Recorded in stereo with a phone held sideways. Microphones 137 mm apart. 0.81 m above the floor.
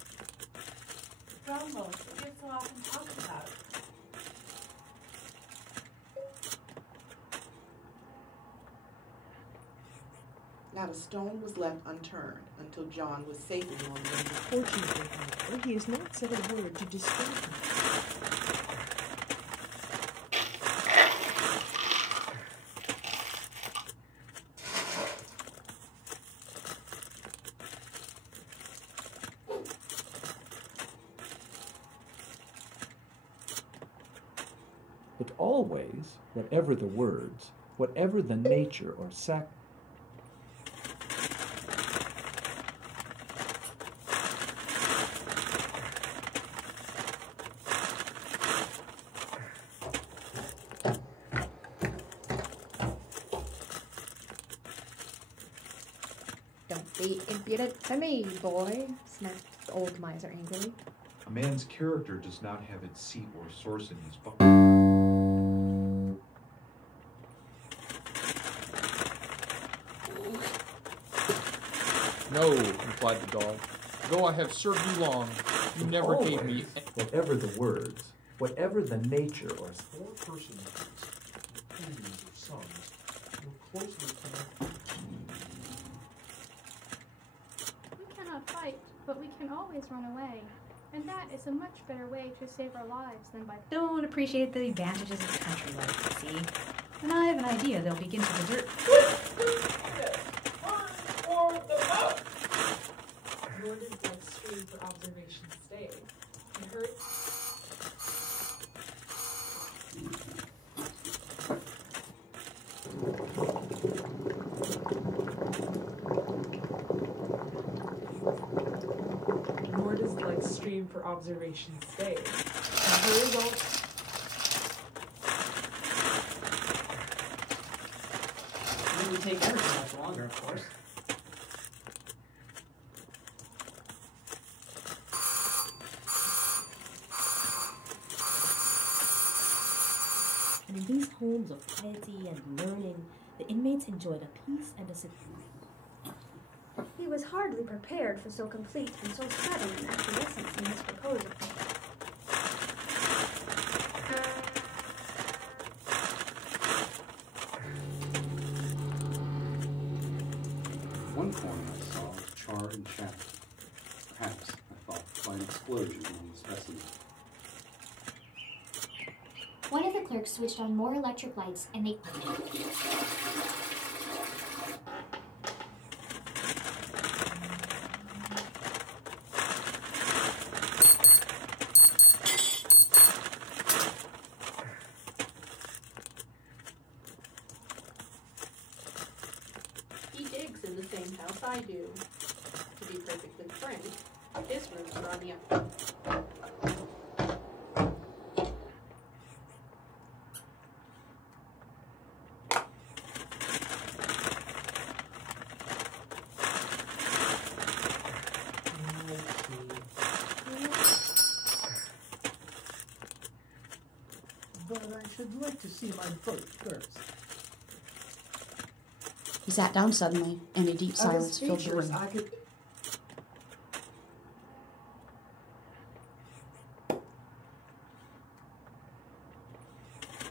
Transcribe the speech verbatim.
Promos that get so often talked about. Not a stone was left unturned until John was safely on the way. Fortunately, however, he has not said a word to disturb me. But always, whatever the words, whatever the nature or sac... Don't be impudent to me, boy, snapped the old miser angrily. A man's character does not have its seat or source in his book. No, replied the dog. Though I have served you long, you but never always, gave me... Whatever the words, whatever the nature or... Four personages, opinions or sons, were closely connected. We cannot fight, but we can always run away. And that is a much better way to save our lives than by... Don't appreciate the advantages of country life, see? When I have an idea, they'll begin to desert... Nor did Doug's screen for observation stay. He heard... Nor does Doug's stream for observation stay. And her results... It wouldn't take ever so much longer, of course. And in these homes of piety and learning, the inmates enjoyed a peace and a security. He was hardly prepared for so complete and so sudden an acquiescence in his proposal. One corner I saw was charred and shattered. Perhaps, I thought, by an explosion on the specimen. One of the clerks switched on more electric lights, and they... He digs in the same house I do. To be perfectly frank, his rooms are on the upper. But I should like to see my boat first. He sat down suddenly, and a deep silence filled the room. I could...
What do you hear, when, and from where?
1.4 s a woman speaking: 20° left (ahead or behind), 3 m
6.2 s a cowbell: 15° right (ahead or behind), 3 m
10.7 s a woman speaking: 40° right (ahead or behind), 1.4 m
14.5 s a woman speaking: 55° left (ahead or behind), 0.6 m
20.3 s a dropped coin: 55° right (ahead or behind), 0.6 m
24.6 s crumpling: 20° right (ahead or behind), 3 m
29.5 s a whoosh: 45° left (ahead or behind), 1.1 m
35.2 s a man speaking: 50° right (ahead or behind), 0.6 m
38.5 s a cowbell: 10° left (ahead or behind), 3 m
43.6 s a squeak: 35° right (ahead or behind), 2.0 m
49.8 s footsteps: 55° left (ahead or behind), 1.3 m; by 53.6 s 55° right (ahead or behind), 1.3 m
56.7 s a woman speaking: 20° right (ahead or behind), 0.8 m
61.3 s a man speaking: 5° left (ahead or behind), 2.5 m
64.4 s a guitar: 45° right (ahead or behind), 1.5 m
70.1 s throat clearing: 40° left (ahead or behind), 0.9 m
72.3 s a man speaking: 35° right (ahead or behind), 0.6 m
75.8 s a man speaking: 15° left (ahead or behind), 1.3 m
79.9 s a man speaking: 20° left (ahead or behind), 3 m
84.6 s a drawer: 25° left (ahead or behind), 3 m
88.0 s a woman speaking: 15° right (ahead or behind), 0.9 m
93.7 s a woman speaking: centre (ahead or behind), 1.1 m
98.9 s a shout: 20° left (ahead or behind), 3.5 m
103.5 s a woman speaking: 30° left (ahead or behind), 2 m
107.0 s a doorbell: 30° left (ahead or behind), 2.5 m
109.9 s footsteps: 25° left (ahead or behind), 2.5 m; by 112.1 s 30° left (ahead or behind), 1.0 m
112.8 s boiling: 25° left (ahead or behind), 0.5 m
119.7 s a woman speaking: 15° right (ahead or behind), 2.5 m
122.6 s crumpling: 30° right (ahead or behind), 1.2 m
128.9 s a man speaking: 50° left (ahead or behind), 1.6 m
135.1 s a doorbell: 15° right (ahead or behind), 0.7 m
140.7 s a woman speaking: 50° right (ahead or behind), 0.8 m
145.2 s footsteps: 35° right (ahead or behind), 1.5 m; by 147.4 s 50° left (ahead or behind), 1.2 m
147.0 s a woman speaking: 15° left (ahead or behind), 1.1 m
151.4 s crushing: 20° right (ahead or behind), 1.2 m
154.1 s a piano: 20° left (ahead or behind), 3 m
157.6 s a microwave: 35° right (ahead or behind), 1.5 m
161.1 s a man speaking: 40° left (ahead or behind), 1.3 m
167.9 s a bird: centre (ahead or behind), 3 m
169.7 s a woman speaking: 40° right (ahead or behind), 1.5 m
172.0 s a toilet flushing: 20° right (ahead or behind), 3 m
174.9 s a squeak: 20° left (ahead or behind), 3 m
180.8 s an alarm: 20° left (ahead or behind), 1.1 m
182.2 s cutlery clinking: 5° left (ahead or behind), 0.7 m
183.7 s scissors: 5° right (ahead or behind), 2 m
190.1 s a woman speaking: 10° left (ahead or behind), 3 m
194.3 s footsteps: 20° right (ahead or behind), 3 m; by 198.7 s 40° left (ahead or behind), 1.0 m
200.3 s a squeak: 20° left (ahead or behind), 3.5 m
202.5 s a clap: 15° left (ahead or behind), 0.7 m
208.7 s a woman speaking: 25° right (ahead or behind), 2 m
210.8 s a doorbell: 50° left (ahead or behind), 1.3 m
214.5 s a man speaking: 20° left (ahead or behind), 1.0 m
219.5 s a woman speaking: 30° left (ahead or behind), 0.6 m
221.0 s a woman speaking: 60° left (ahead or behind), 1.4 m
222.3 s a cowbell: 35° left (ahead or behind), 0.8 m
226.9 s a splash: 75° right (ahead or behind), 0.6 m